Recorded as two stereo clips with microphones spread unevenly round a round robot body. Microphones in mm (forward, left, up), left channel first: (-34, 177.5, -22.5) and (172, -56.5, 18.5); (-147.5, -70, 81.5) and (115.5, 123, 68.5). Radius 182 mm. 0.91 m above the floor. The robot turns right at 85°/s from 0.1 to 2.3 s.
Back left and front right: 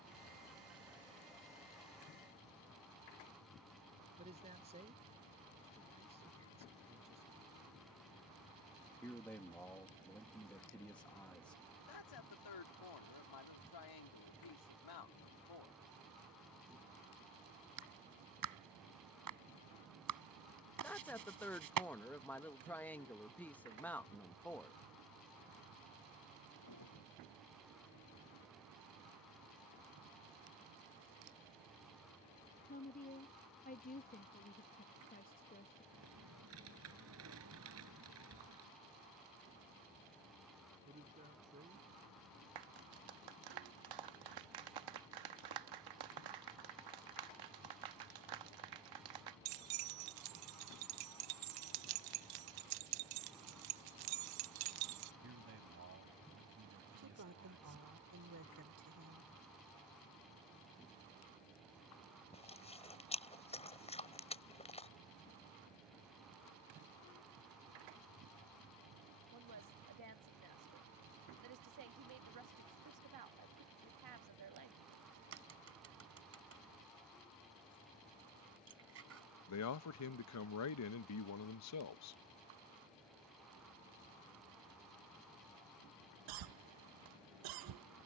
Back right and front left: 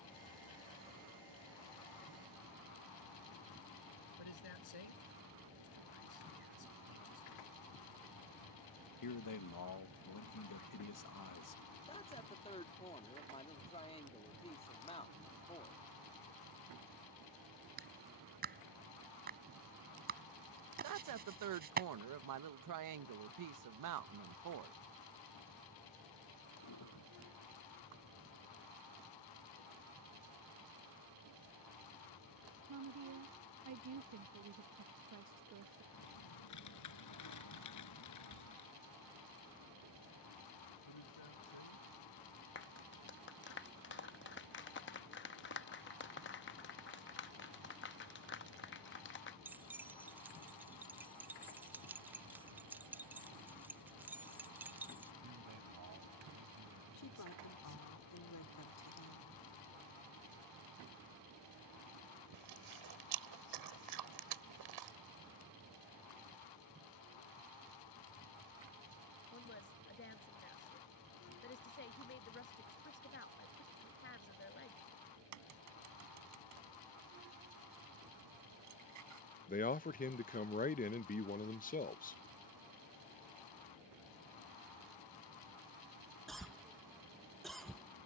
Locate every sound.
4.2 s a man speaking: 120° right
9.0 s a man speaking: 145° right
11.9 s a woman speaking: 145° left
17.8 s a clap: 30° right
20.8 s a woman speaking: 50° left
26.6 s a drawer: straight behind
32.7 s a woman speaking: 70° left
35.9 s typing on a keyboard: 105° right
40.9 s a man speaking: 120° right
42.5 s a clap: 85° right
49.5 s keys jangling: 50° right
55.2 s a man speaking: 5° right
57.0 s a woman speaking: 100° right
62.3 s chewing: 60° left
69.3 s a woman speaking: 85° right
75.2 s a crack: 5° right
79.5 s a man speaking: 150° left
86.3 s a cough: 55° right